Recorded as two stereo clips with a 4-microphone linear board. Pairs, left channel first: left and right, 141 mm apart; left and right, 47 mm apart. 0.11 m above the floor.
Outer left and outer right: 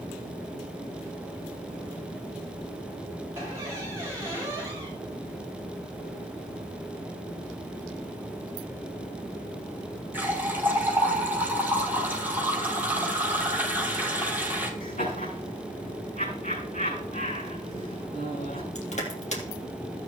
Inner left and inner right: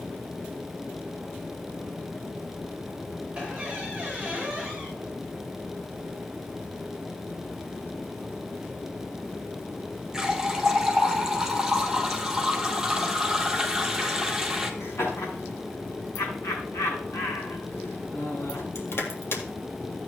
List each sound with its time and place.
3.4 s a squeak: 25° right (ahead or behind), 6.5 m
10.1 s a running tap: 15° right (ahead or behind), 2 m
14.8 s laughter: 70° left (ahead or behind), 6 m
18.8 s crushing: 55° left (ahead or behind), 3.5 m